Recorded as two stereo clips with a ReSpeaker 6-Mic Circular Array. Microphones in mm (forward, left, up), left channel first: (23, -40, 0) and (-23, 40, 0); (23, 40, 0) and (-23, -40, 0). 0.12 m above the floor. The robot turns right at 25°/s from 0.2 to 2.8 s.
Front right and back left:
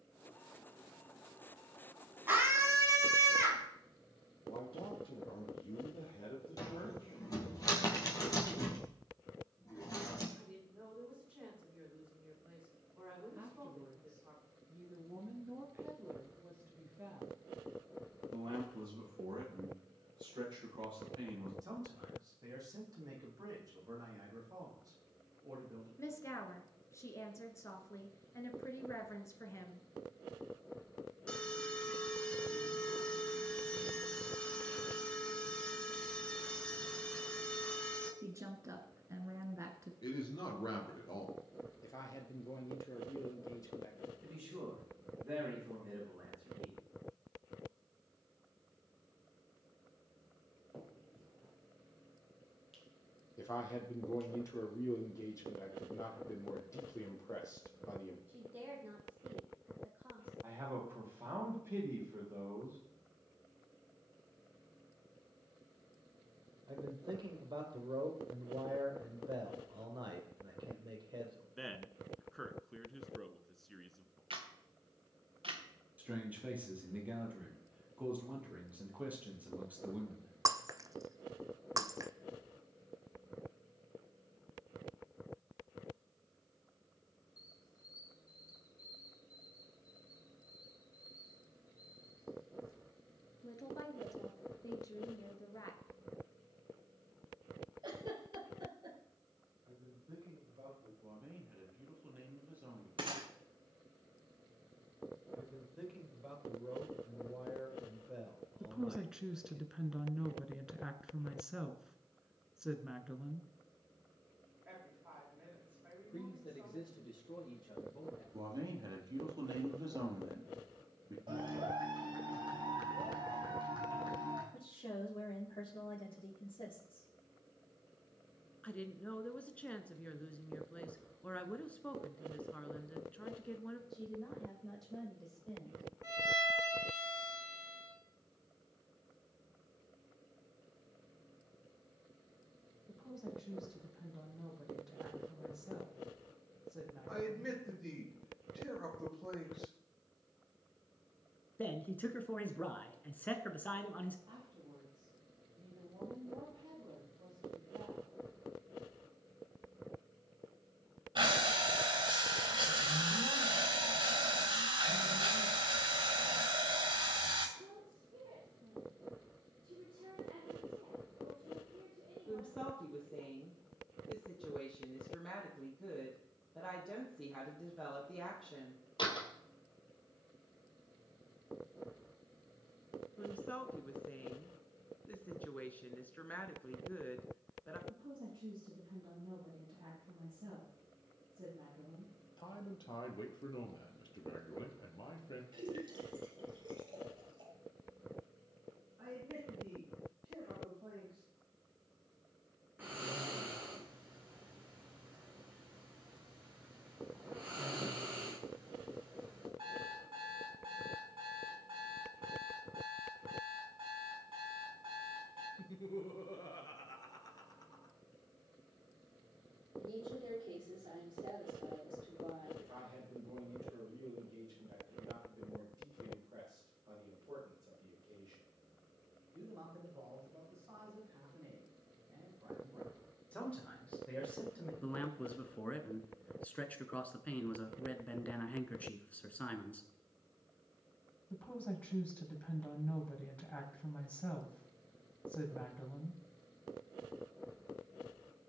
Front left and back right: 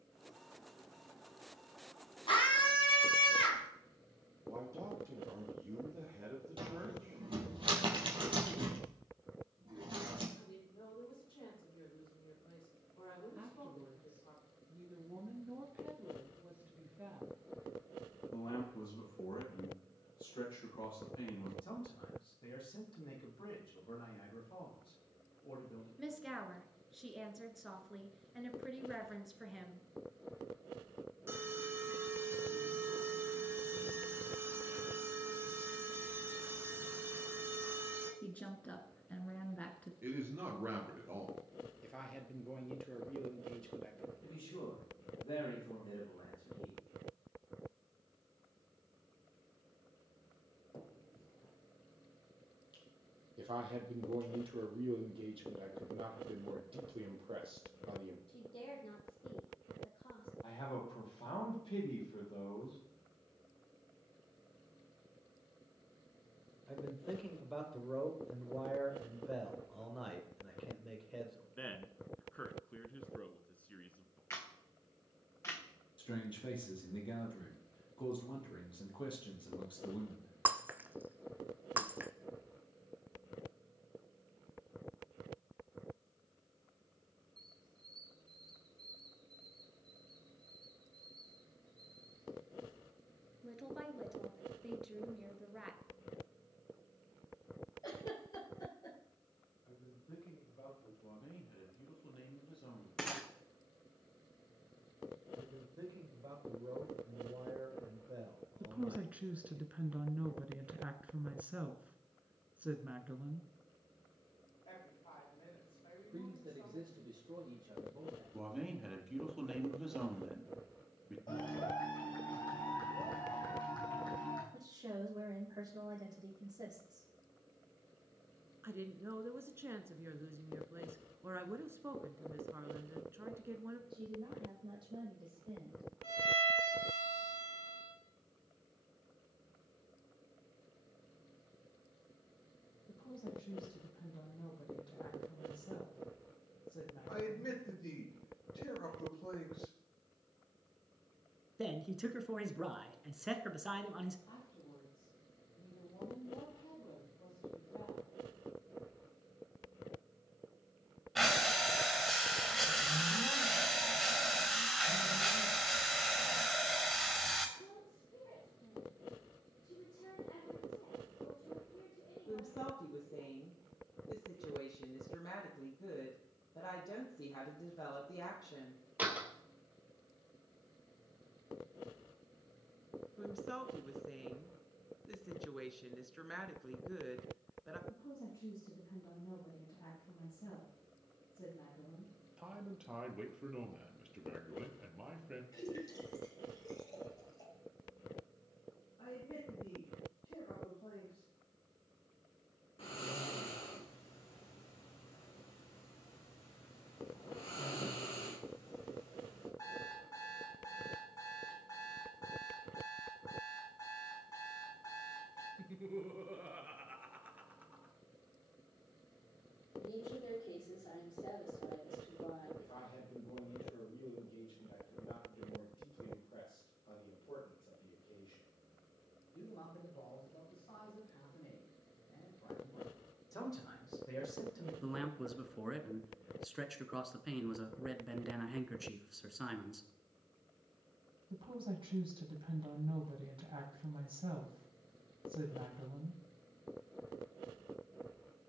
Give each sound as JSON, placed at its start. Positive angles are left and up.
{"t": 2.3, "sound": "a scream", "azimuth_deg": 55, "distance_m": 3.0}
{"t": 4.5, "sound": "a man speaking", "azimuth_deg": -65, "distance_m": 4.0}
{"t": 6.6, "sound": "a cupboard door", "azimuth_deg": -105, "distance_m": 3.5}
{"t": 10.3, "sound": "a woman speaking", "azimuth_deg": 45, "distance_m": 7.0}
{"t": 13.3, "sound": "a woman speaking", "azimuth_deg": 180, "distance_m": 2.0}
{"t": 18.3, "sound": "a man speaking", "azimuth_deg": 85, "distance_m": 7.0}
{"t": 21.6, "sound": "a man speaking", "azimuth_deg": 75, "distance_m": 5.5}
{"t": 26.0, "sound": "a woman speaking", "azimuth_deg": -30, "distance_m": 2.0}
{"t": 31.3, "sound": "an alarm", "azimuth_deg": -125, "distance_m": 1.4}
{"t": 38.2, "sound": "a woman speaking", "azimuth_deg": 120, "distance_m": 1.5}
{"t": 40.0, "sound": "a man speaking", "azimuth_deg": -60, "distance_m": 2.5}
{"t": 41.8, "sound": "a man speaking", "azimuth_deg": -20, "distance_m": 2.0}
{"t": 44.2, "sound": "a man speaking", "azimuth_deg": 60, "distance_m": 8.5}
{"t": 50.7, "sound": "a finger snap", "azimuth_deg": 30, "distance_m": 4.0}
{"t": 53.4, "sound": "a man speaking", "azimuth_deg": -110, "distance_m": 3.5}
{"t": 58.3, "sound": "a woman speaking", "azimuth_deg": 50, "distance_m": 4.0}
{"t": 60.4, "sound": "a man speaking", "azimuth_deg": 60, "distance_m": 5.0}
{"t": 66.7, "sound": "a man speaking", "azimuth_deg": 150, "distance_m": 3.0}
{"t": 71.6, "sound": "a man speaking", "azimuth_deg": 20, "distance_m": 1.1}
{"t": 74.3, "sound": "a camera shutter", "azimuth_deg": 120, "distance_m": 2.5}
{"t": 76.0, "sound": "a man speaking", "azimuth_deg": 50, "distance_m": 3.0}
{"t": 80.5, "sound": "breaking glass", "azimuth_deg": 170, "distance_m": 0.6}
{"t": 87.4, "sound": "a squeak", "azimuth_deg": -95, "distance_m": 1.8}
{"t": 93.4, "sound": "a woman speaking", "azimuth_deg": -35, "distance_m": 1.7}
{"t": 97.8, "sound": "a giggle", "azimuth_deg": 100, "distance_m": 3.0}
{"t": 99.6, "sound": "a man speaking", "azimuth_deg": 85, "distance_m": 5.0}
{"t": 101.0, "sound": "a man speaking", "azimuth_deg": 50, "distance_m": 3.5}
{"t": 103.0, "sound": "a gunshot", "azimuth_deg": 145, "distance_m": 1.9}
{"t": 105.3, "sound": "a man speaking", "azimuth_deg": -160, "distance_m": 3.5}
{"t": 108.6, "sound": "a woman speaking", "azimuth_deg": -165, "distance_m": 1.2}
{"t": 114.7, "sound": "a woman speaking", "azimuth_deg": 50, "distance_m": 7.5}
{"t": 116.1, "sound": "a man speaking", "azimuth_deg": -85, "distance_m": 4.5}
{"t": 118.3, "sound": "a man speaking", "azimuth_deg": 160, "distance_m": 2.5}
{"t": 121.3, "sound": "a clap", "azimuth_deg": 95, "distance_m": 4.0}
{"t": 124.5, "sound": "a woman speaking", "azimuth_deg": -75, "distance_m": 5.5}
{"t": 128.6, "sound": "a woman speaking", "azimuth_deg": -115, "distance_m": 1.1}
{"t": 133.9, "sound": "a woman speaking", "azimuth_deg": -145, "distance_m": 4.0}
{"t": 136.0, "sound": "a violin", "azimuth_deg": 70, "distance_m": 8.5}
{"t": 142.9, "sound": "a woman speaking", "azimuth_deg": 35, "distance_m": 5.0}
{"t": 147.1, "sound": "a man speaking", "azimuth_deg": 30, "distance_m": 5.0}
{"t": 151.6, "sound": "a man speaking", "azimuth_deg": -40, "distance_m": 1.2}
{"t": 154.3, "sound": "a woman speaking", "azimuth_deg": 85, "distance_m": 8.5}
{"t": 161.2, "sound": "breathing", "azimuth_deg": 150, "distance_m": 3.0}
{"t": 167.6, "sound": "a woman speaking", "azimuth_deg": 95, "distance_m": 6.5}
{"t": 172.3, "sound": "a woman speaking", "azimuth_deg": 30, "distance_m": 4.5}
{"t": 179.0, "sound": "a door slam", "azimuth_deg": -50, "distance_m": 2.0}
{"t": 183.2, "sound": "a woman speaking", "azimuth_deg": -30, "distance_m": 1.1}
{"t": 187.9, "sound": "a woman speaking", "azimuth_deg": 90, "distance_m": 7.0}
{"t": 192.4, "sound": "a man speaking", "azimuth_deg": -40, "distance_m": 2.5}
{"t": 195.5, "sound": "a splash", "azimuth_deg": 105, "distance_m": 3.0}
{"t": 199.0, "sound": "a man speaking", "azimuth_deg": 60, "distance_m": 9.5}
{"t": 202.8, "sound": "snoring", "azimuth_deg": 50, "distance_m": 3.5}
{"t": 209.6, "sound": "an alarm clock", "azimuth_deg": 110, "distance_m": 5.5}
{"t": 215.6, "sound": "laughter", "azimuth_deg": -55, "distance_m": 1.9}
{"t": 219.8, "sound": "a woman speaking", "azimuth_deg": 95, "distance_m": 7.5}
{"t": 222.6, "sound": "a man speaking", "azimuth_deg": 80, "distance_m": 8.0}
{"t": 229.3, "sound": "a man speaking", "azimuth_deg": 60, "distance_m": 5.5}
{"t": 233.3, "sound": "a man speaking", "azimuth_deg": 15, "distance_m": 4.5}
{"t": 234.8, "sound": "a man speaking", "azimuth_deg": -35, "distance_m": 1.2}
{"t": 241.3, "sound": "a woman speaking", "azimuth_deg": -135, "distance_m": 5.0}